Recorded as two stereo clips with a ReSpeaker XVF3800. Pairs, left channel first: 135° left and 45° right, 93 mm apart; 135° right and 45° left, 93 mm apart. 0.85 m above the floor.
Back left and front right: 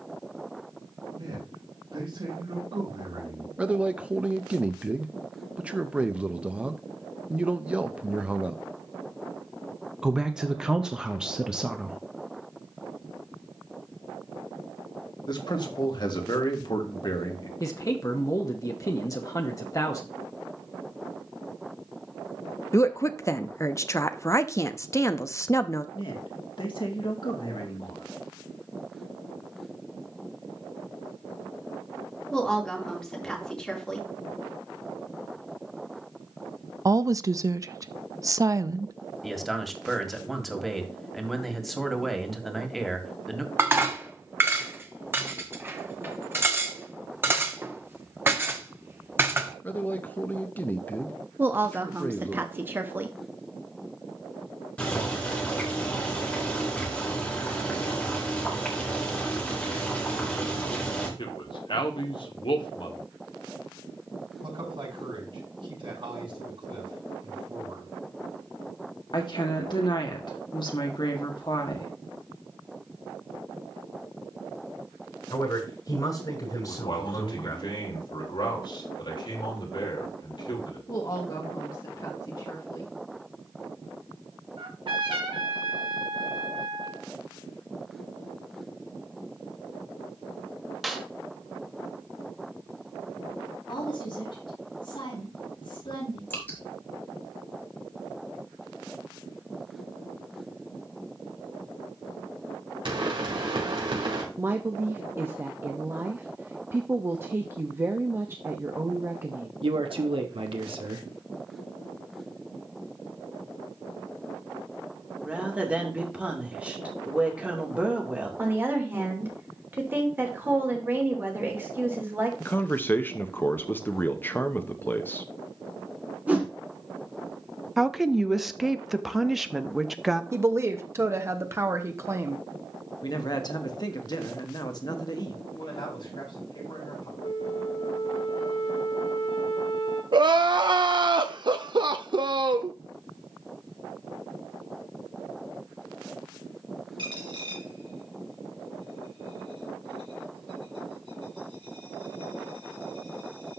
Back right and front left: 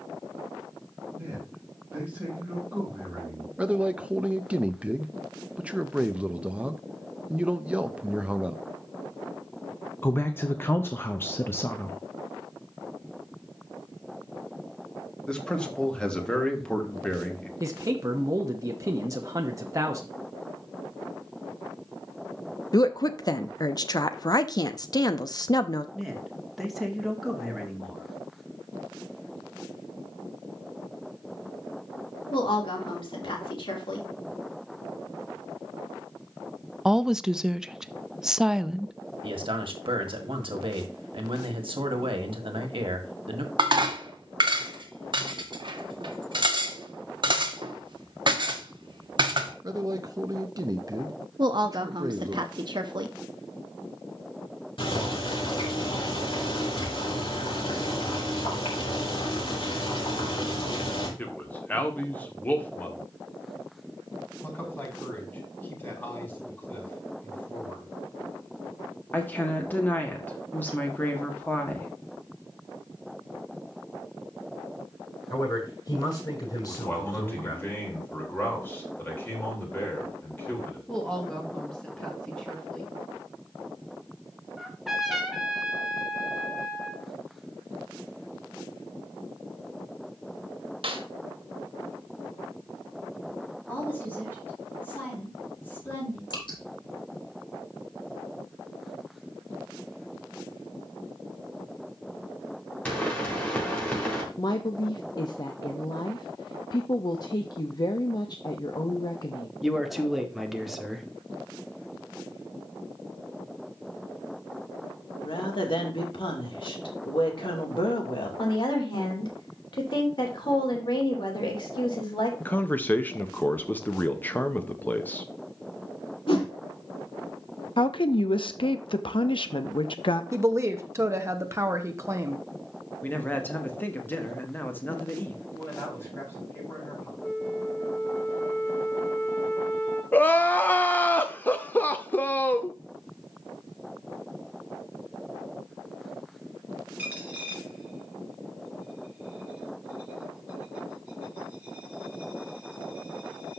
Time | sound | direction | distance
1.1 | a man speaking | 25° right | 4 m
3.6 | a man speaking | 5° left | 0.7 m
10.0 | a man speaking | 120° right | 0.7 m
15.3 | a man speaking | 145° left | 1.5 m
17.6 | a man speaking | 90° left | 1.0 m
22.7 | a woman speaking | 175° right | 0.7 m
25.9 | a man speaking | 135° left | 2 m
32.3 | a woman speaking | 145° right | 2.5 m
36.9 | a woman speaking | 35° right | 0.5 m
39.2 | a man speaking | 45° left | 1.7 m
43.6 | dishes clattering | 20° left | 1.1 m
49.6 | a man speaking | 70° left | 0.8 m
51.4 | a woman speaking | 20° left | 0.9 m
54.8 | boiling | 150° right | 4 m
61.2 | a man speaking | 155° left | 1.8 m
64.4 | a man speaking | 65° right | 6 m
69.1 | a woman speaking | 155° left | 1.6 m
75.3 | a man speaking | straight behind | 7 m
76.7 | a man speaking | 160° left | 3.5 m
80.9 | a woman speaking | 145° left | 1.4 m
84.6 | a trumpet | 45° right | 2.0 m
90.8 | a snare drum | 40° left | 1.3 m
93.7 | a woman speaking | 160° left | 5 m
96.3 | dripping | 160° right | 4.5 m
102.8 | a pop | 60° right | 4 m
104.4 | a woman speaking | 105° right | 0.8 m
109.6 | a man speaking | 45° right | 1.7 m
115.2 | a woman speaking | 120° right | 2.5 m
118.4 | a woman speaking | 110° right | 3 m
122.4 | a man speaking | 175° left | 0.9 m
126.3 | a whoosh | 120° right | 3 m
127.8 | a woman speaking | 135° right | 0.8 m
130.3 | a woman speaking | straight ahead | 1.1 m
133.0 | a man speaking | 160° left | 1.3 m
135.5 | a man speaking | 160° left | 5.5 m
137.2 | a flute | 160° left | 1.9 m
140.1 | crying | 70° right | 0.7 m
147.0 | a dropped coin | 30° right | 3.5 m